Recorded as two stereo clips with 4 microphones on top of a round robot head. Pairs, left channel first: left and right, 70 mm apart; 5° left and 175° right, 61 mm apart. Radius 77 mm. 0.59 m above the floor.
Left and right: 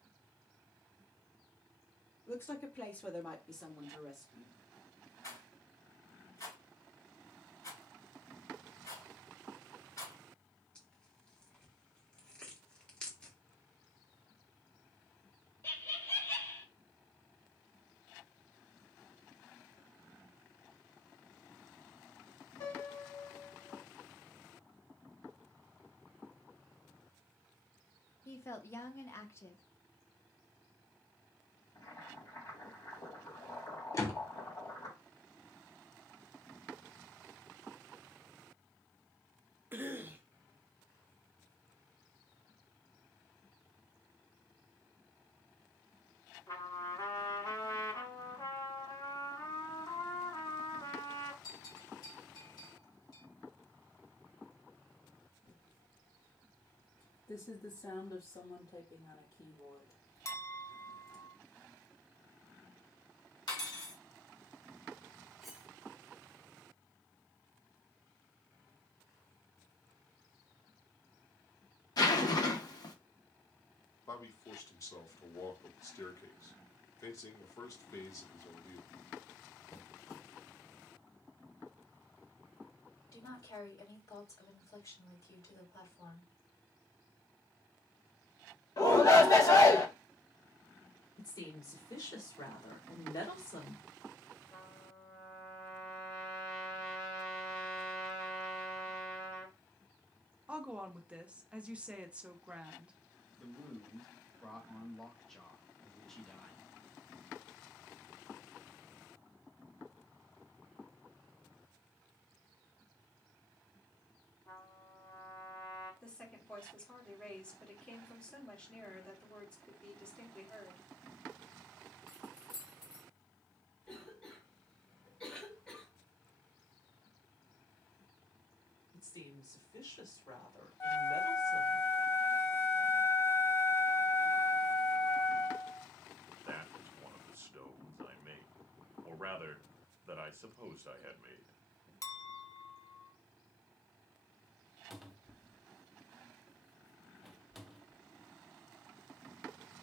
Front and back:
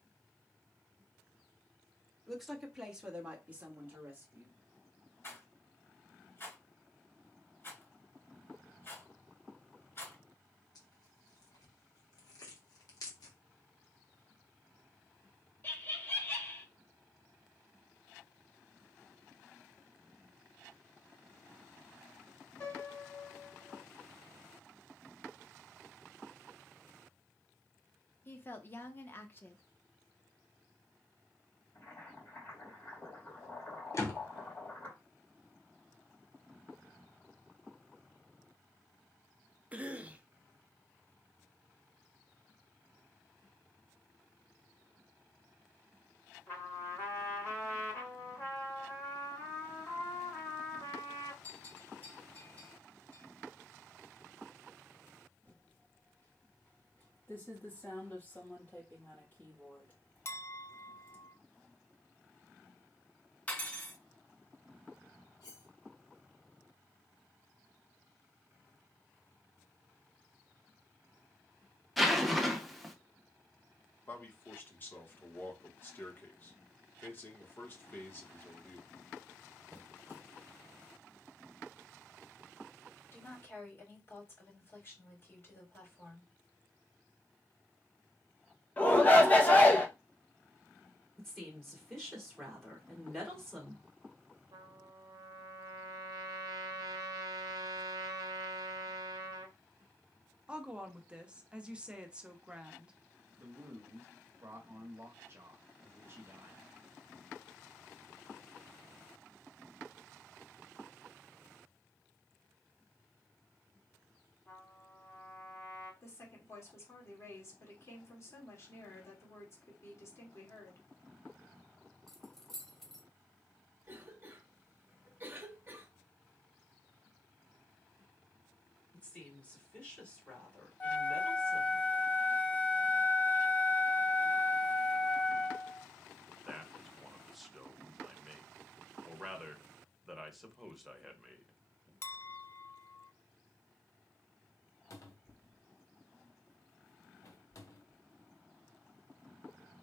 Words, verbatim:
Looks like a place where there might be someone to rescue. He felt young and active. This is the sound of someone typing on a keyboard. Bobby forced himself to walk up the staircase, facing the first phase of his ordeal. Do not carry any thoughts of infliction with you to the platform. It seems vicious, rather, and meddlesome. I'll go on with this. As you say, it's so grand. The wound brought on Lockjaw, of which he died. The second voice was hardly raised, but it came from so much nearer that the words could be distinctly heard. It seems vicious, rather, and meddlesome. That is one of the stones I made, or rather, that I supposed I had made.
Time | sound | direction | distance
2.3 | a woman speaking | 90° left | 1.3 m
5.2 | a rattle | 55° left | 3.5 m
10.8 | tearing paper | 15° left | 1.4 m
15.6 | laughter | 50° left | 1.6 m
22.6 | a piano | 55° left | 1.9 m
28.2 | a woman speaking | 50° left | 1.0 m
31.8 | boiling | 60° left | 3 m
33.9 | a door slam | 45° left | 1.3 m
39.7 | a cough | 125° right | 0.7 m
46.5 | a trumpet | 55° left | 3 m
51.4 | a bell | 65° left | 2 m
55.4 | typing on a keyboard | 65° left | 3 m
60.2 | a clink | 50° left | 0.9 m
63.5 | cutlery clinking | 70° left | 1.6 m
65.4 | cutlery clinking | straight ahead | 1.3 m
72.0 | a zipper | 95° left | 1.0 m
74.1 | a man speaking | 55° left | 1.4 m
79.7 | a squeak | 135° left | 1.2 m
83.1 | a woman speaking | 55° left | 3.5 m
88.8 | a shout | 65° left | 1.4 m
91.2 | a woman speaking | 90° left | 2.5 m
94.5 | a trumpet | 165° left | 0.5 m
100.5 | a woman speaking | 130° right | 0.8 m
103.4 | a man speaking | 170° left | 1.2 m
114.5 | a trumpet | 45° left | 2.5 m
116.0 | a woman speaking | 20° left | 1.8 m
122.1 | keys jangling | 90° left | 1.3 m
123.8 | a cough | 160° left | 1.2 m
128.9 | a woman speaking | 70° left | 3 m
130.8 | a flute | 55° left | 0.5 m
136.5 | a man speaking | 90° right | 0.8 m
142.0 | a clink | 50° left | 0.6 m
144.9 | a cupboard door | 5° right | 0.8 m